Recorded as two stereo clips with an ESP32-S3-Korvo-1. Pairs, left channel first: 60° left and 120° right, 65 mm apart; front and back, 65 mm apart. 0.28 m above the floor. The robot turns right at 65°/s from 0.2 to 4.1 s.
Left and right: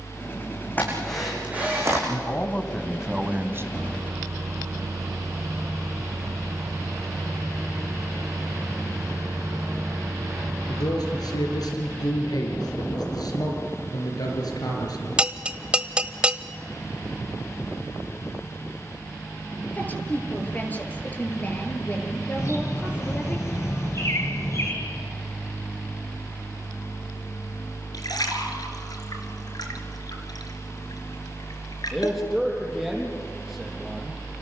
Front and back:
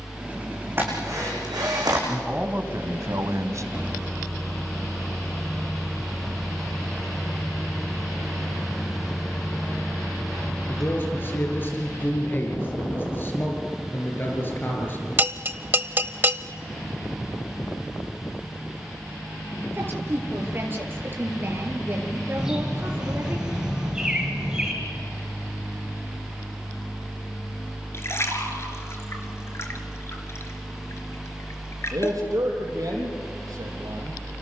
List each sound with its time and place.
0.8 s a drill: 120° left, 9.5 m; by 2.0 s 160° right, 9.5 m
2.1 s a man speaking: 100° left, 2.5 m; by 3.6 s 160° right, 2.5 m
3.7 s a microwave: 110° right, 2.5 m; by 11.7 s 85° right, 2.5 m
10.7 s a man speaking: 55° left, 4.5 m
15.2 s a bell: straight behind, 0.9 m
19.7 s a woman speaking: 125° left, 5.5 m
22.4 s a bird: 100° left, 5 m
27.9 s a splash: 45° left, 3.5 m
31.9 s a man speaking: 150° left, 8.5 m